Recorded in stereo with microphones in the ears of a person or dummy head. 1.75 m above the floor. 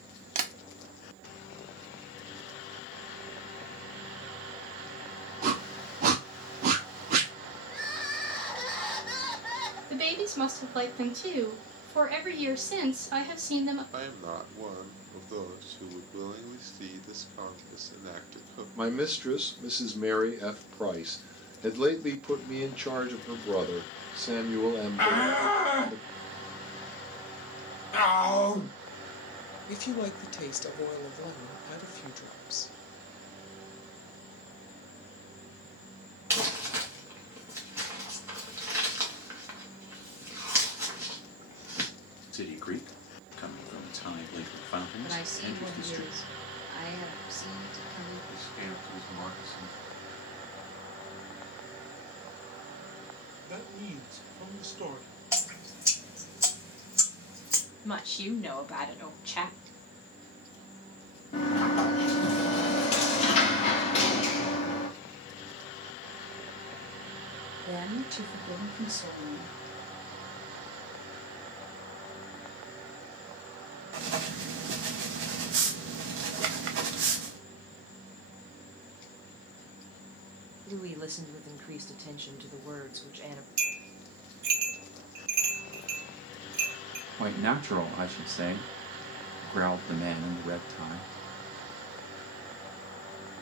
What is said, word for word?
The babies must have liked them too, for every year since I have seen them. I am not one of those who would willingly see this carcass enacted. My mistress, Missus Mary F. Price, had lately put me in charge of her brother, Samuel M. Ah! Oh! If you like the taste of oil of lemon, add a few drops. City Creek, coming from its high Lakewood fountains, but I see what it is. I have seen it coming. This Hampton's moccasin. That means from the story. Much you know about it, old chap. Then to forget and console me. Louis listened with increased attention to the words which Anna... Quite natural, I should say, growled the man in the red tie.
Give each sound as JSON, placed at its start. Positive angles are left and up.
{"t": 0.3, "sound": "tapping", "side_deg": -45, "distance_m": 0.6}
{"t": 5.4, "sound": "a whoosh", "side_deg": -45, "distance_m": 0.7}
{"t": 7.7, "sound": "crying", "side_deg": 5, "distance_m": 0.7}
{"t": 9.9, "sound": "a woman speaking", "side_deg": -70, "distance_m": 1.3}
{"t": 13.9, "sound": "a man speaking", "side_deg": -45, "distance_m": 0.6}
{"t": 18.8, "sound": "a man speaking", "side_deg": -10, "distance_m": 0.7}
{"t": 25.0, "sound": "a shout", "side_deg": 20, "distance_m": 1.1}
{"t": 29.7, "sound": "a woman speaking", "side_deg": 60, "distance_m": 0.6}
{"t": 36.3, "sound": "crumpling", "side_deg": -20, "distance_m": 0.9}
{"t": 42.3, "sound": "a man speaking", "side_deg": 65, "distance_m": 0.6}
{"t": 45.0, "sound": "a woman speaking", "side_deg": -55, "distance_m": 1.0}
{"t": 48.3, "sound": "a man speaking", "side_deg": 20, "distance_m": 1.2}
{"t": 53.4, "sound": "a man speaking", "side_deg": -50, "distance_m": 1.0}
{"t": 55.3, "sound": "dripping", "side_deg": -20, "distance_m": 0.7}
{"t": 57.8, "sound": "a woman speaking", "side_deg": 5, "distance_m": 0.9}
{"t": 61.3, "sound": "a sliding door", "side_deg": 30, "distance_m": 0.6}
{"t": 67.7, "sound": "a woman speaking", "side_deg": -60, "distance_m": 1.0}
{"t": 73.9, "sound": "writing", "side_deg": -75, "distance_m": 0.6}
{"t": 80.7, "sound": "a woman speaking", "side_deg": -15, "distance_m": 0.5}
{"t": 83.6, "sound": "a bell", "side_deg": -55, "distance_m": 0.8}
{"t": 87.2, "sound": "a man speaking", "side_deg": -60, "distance_m": 0.7}